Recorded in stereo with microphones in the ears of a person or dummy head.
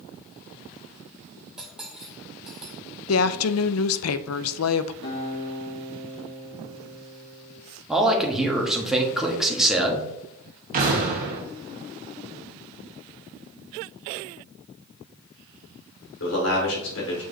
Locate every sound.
1.6 s cutlery clinking: centre (ahead or behind), 0.9 m
3.1 s a woman speaking: 85° left, 0.5 m
5.0 s a guitar: 60° left (ahead or behind), 2.5 m
7.9 s a man speaking: centre (ahead or behind), 1.4 m
10.7 s an explosion: 45° right (ahead or behind), 1.3 m
16.2 s a man speaking: 85° left, 3 m